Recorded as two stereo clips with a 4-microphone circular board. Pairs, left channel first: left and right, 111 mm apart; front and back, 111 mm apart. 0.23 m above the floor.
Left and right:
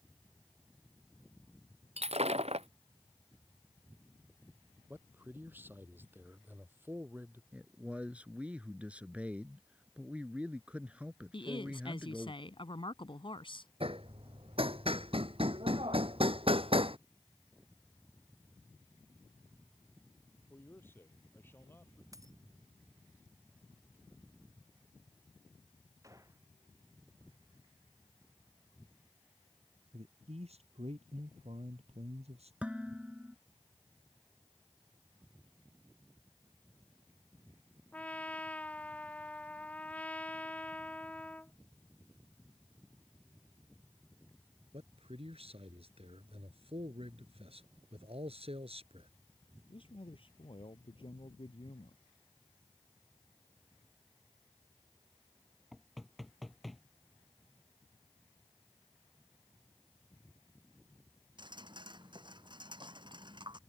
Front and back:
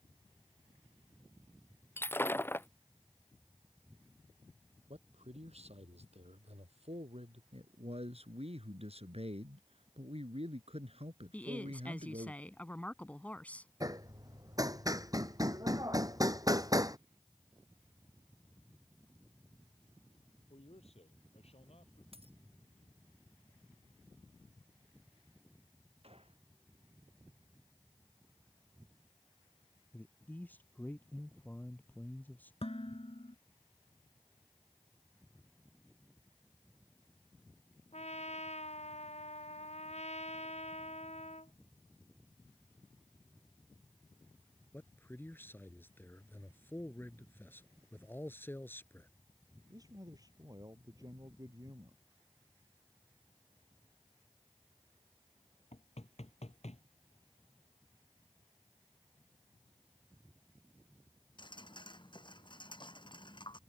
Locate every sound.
2.0 s breaking glass: 70° right
4.9 s a man speaking: 160° right
7.5 s a man speaking: 170° right
11.3 s a woman speaking: 75° left
13.8 s hammering: 125° right
20.5 s a man speaking: 20° left
22.1 s a dropped coin: 150° right
26.0 s a gunshot: 150° right
29.9 s a man speaking: 75° right
32.6 s dishes clattering: 10° right
37.9 s a trumpet: 10° left
44.7 s a man speaking: 70° right
49.7 s a man speaking: 125° left
55.7 s knocking: straight ahead
61.4 s dripping: 45° right